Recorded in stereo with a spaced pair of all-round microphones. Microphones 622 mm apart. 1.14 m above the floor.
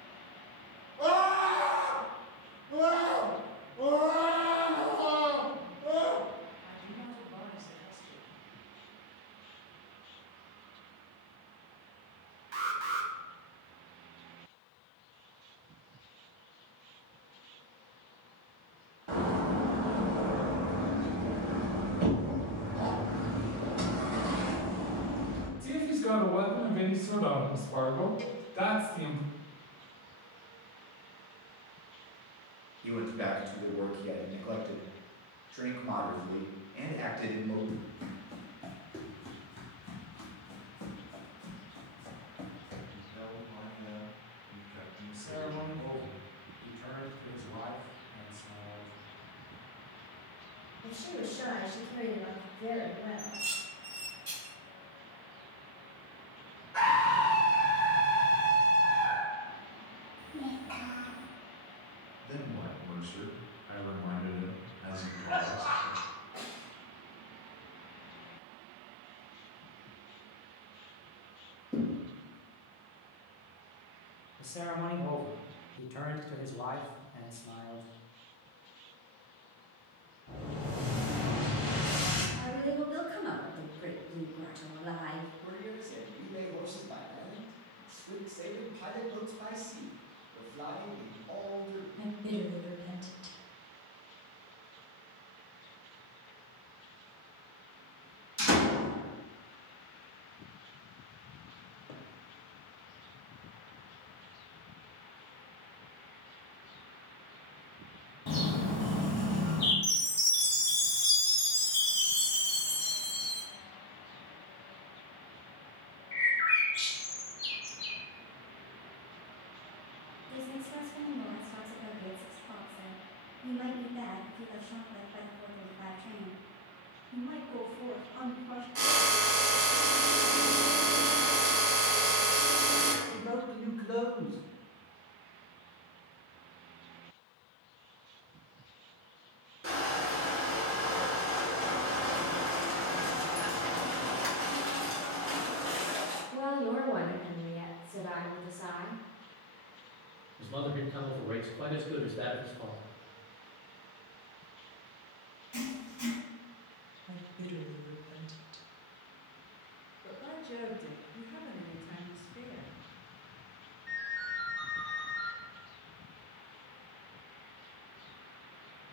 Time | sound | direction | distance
1.0 | a scream | 50° right (ahead or behind) | 1.5 m
6.6 | a woman speaking | 35° right (ahead or behind) | 1.5 m
12.5 | an alarm | 55° right (ahead or behind) | 0.5 m
19.1 | a door slam | 50° right (ahead or behind) | 0.8 m
25.6 | a man speaking | 15° left (ahead or behind) | 2.0 m
28.2 | a cowbell | 35° left (ahead or behind) | 0.7 m
32.8 | a man speaking | 65° right (ahead or behind) | 1.3 m
37.7 | running footsteps | 30° right (ahead or behind) | 1.3 m
42.9 | a man speaking | 30° right (ahead or behind) | 1.6 m
45.1 | a man speaking | 30° right (ahead or behind) | 1.6 m
50.8 | a woman speaking | 65° left (ahead or behind) | 1.1 m
53.2 | dishes clattering | 35° right (ahead or behind) | 0.8 m
56.7 | a scream | centre (ahead or behind) | 0.6 m
60.2 | a child speaking | 10° left (ahead or behind) | 1.5 m
62.2 | a man speaking | 25° right (ahead or behind) | 1.0 m
64.9 | a cough | 25° left (ahead or behind) | 1.3 m
66.3 | a snare drum | 35° left (ahead or behind) | 1.6 m
71.7 | a thud | centre (ahead or behind) | 1.6 m
74.4 | a man speaking | 70° left (ahead or behind) | 0.8 m
80.3 | an explosion | 40° left (ahead or behind) | 1.2 m
82.4 | a woman speaking | 40° left (ahead or behind) | 1.8 m
85.4 | a man speaking | 65° right (ahead or behind) | 1.2 m
92.0 | a woman speaking | 25° right (ahead or behind) | 0.9 m
98.4 | a door slam | 20° right (ahead or behind) | 1.1 m
101.7 | a cupboard door | 75° left (ahead or behind) | 0.6 m
108.3 | a bird | 40° left (ahead or behind) | 0.7 m
109.8 | a chime | 15° left (ahead or behind) | 1.1 m
116.1 | a bird | 40° left (ahead or behind) | 0.6 m
120.3 | a woman speaking | 15° right (ahead or behind) | 1.8 m
127.1 | a woman speaking | 20° right (ahead or behind) | 1.1 m
128.8 | a drill | 40° right (ahead or behind) | 0.5 m
133.0 | a man speaking | 15° left (ahead or behind) | 1.2 m
139.6 | crushing | 20° right (ahead or behind) | 0.9 m
146.3 | a woman speaking | 15° left (ahead or behind) | 1.1 m
150.4 | a man speaking | 10° right (ahead or behind) | 1.6 m
155.5 | writing | 40° right (ahead or behind) | 1.4 m
157.1 | a woman speaking | 50° right (ahead or behind) | 0.6 m
160.0 | a woman speaking | 20° left (ahead or behind) | 0.6 m
163.9 | a ringtone | 5° left (ahead or behind) | 1.7 m